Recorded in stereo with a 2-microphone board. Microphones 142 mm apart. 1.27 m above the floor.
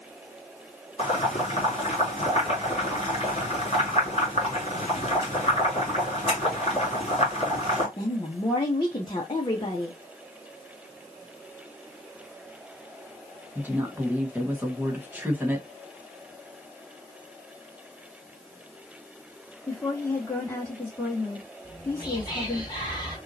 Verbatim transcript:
Then in the morning, we can tell everybody. I do not believe there was a word of truth in it. Before he had grown out of his boyhood, Theseus had been...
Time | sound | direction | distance
1.0 | boiling | 45° left (ahead or behind) | 3.5 m
8.0 | a woman speaking | 30° left (ahead or behind) | 1.0 m
13.6 | a woman speaking | 10° right (ahead or behind) | 1.6 m
19.7 | a woman speaking | 15° left (ahead or behind) | 1.9 m
21.6 | whispering | 35° left (ahead or behind) | 3 m